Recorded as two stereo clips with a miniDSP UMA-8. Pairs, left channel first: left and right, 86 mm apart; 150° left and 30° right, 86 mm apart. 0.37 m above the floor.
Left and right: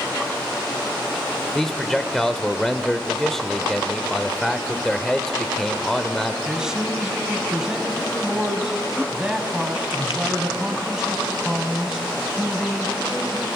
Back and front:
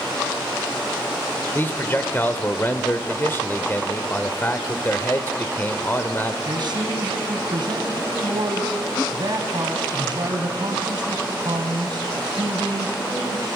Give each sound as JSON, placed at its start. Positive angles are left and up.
{"t": 1.6, "sound": "a man speaking", "azimuth_deg": 170, "distance_m": 0.9}
{"t": 6.5, "sound": "a man speaking", "azimuth_deg": -10, "distance_m": 2.5}